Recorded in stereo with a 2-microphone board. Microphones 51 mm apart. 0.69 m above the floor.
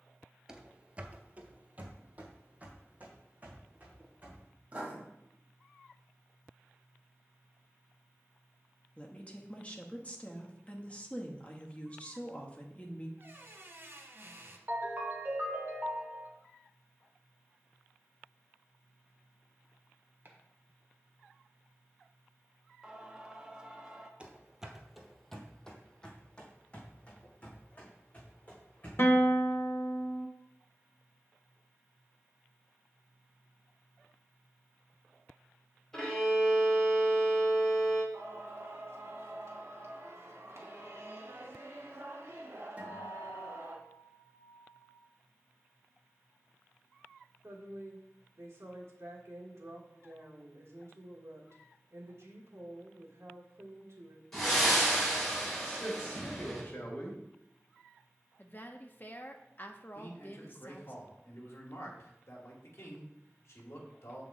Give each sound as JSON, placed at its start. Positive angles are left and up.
{"t": 0.5, "sound": "running footsteps", "side_deg": -10, "distance_m": 0.7}
{"t": 4.7, "sound": "writing", "side_deg": -30, "distance_m": 2.5}
{"t": 9.0, "sound": "a woman speaking", "side_deg": 25, "distance_m": 0.8}
{"t": 13.2, "sound": "a squeak", "side_deg": -45, "distance_m": 0.8}
{"t": 14.7, "sound": "a ringtone", "side_deg": -45, "distance_m": 1.6}
{"t": 20.2, "sound": "chopping", "side_deg": -45, "distance_m": 1.3}
{"t": 22.8, "sound": "singing", "side_deg": -20, "distance_m": 0.7}
{"t": 24.2, "sound": "running footsteps", "side_deg": -20, "distance_m": 0.8}
{"t": 29.0, "sound": "a guitar", "side_deg": 45, "distance_m": 0.7}
{"t": 35.9, "sound": "a violin", "side_deg": 10, "distance_m": 2.0}
{"t": 38.1, "sound": "singing", "side_deg": -70, "distance_m": 1.3}
{"t": 42.8, "sound": "a guitar", "side_deg": -30, "distance_m": 2.0}
{"t": 47.4, "sound": "a woman speaking", "side_deg": -65, "distance_m": 1.5}
{"t": 54.3, "sound": "breathing", "side_deg": 5, "distance_m": 3.0}
{"t": 55.6, "sound": "a man speaking", "side_deg": 40, "distance_m": 1.5}
{"t": 58.4, "sound": "a woman speaking", "side_deg": 35, "distance_m": 0.6}
{"t": 60.0, "sound": "a man speaking", "side_deg": 65, "distance_m": 1.6}